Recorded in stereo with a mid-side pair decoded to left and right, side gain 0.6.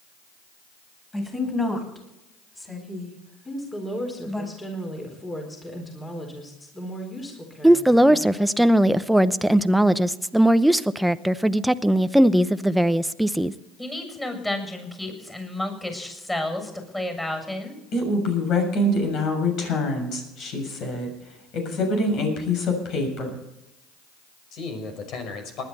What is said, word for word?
I think not, said he. Since the lower surface generally affords to entomologists the more useful character. Since the lower surface generally affords to entomologists the more useful character for detecting the affinities of the various species. He needs no dungeon keeps and monkish cells to play about in. It will be reckoned in our returns, she said, exhibiting a piece of paper. Seeing that the tanner had spot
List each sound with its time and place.
1.1 s a woman speaking: 25° left, 6.5 m; by 4.5 s 10° left, 8 m
3.5 s a woman speaking: 15° left, 4.5 m
7.6 s a woman speaking: 5° right, 0.8 m
13.8 s a woman speaking: 10° left, 7.5 m
17.9 s a woman speaking: 55° left, 7 m
24.5 s a man speaking: 60° left, 5.5 m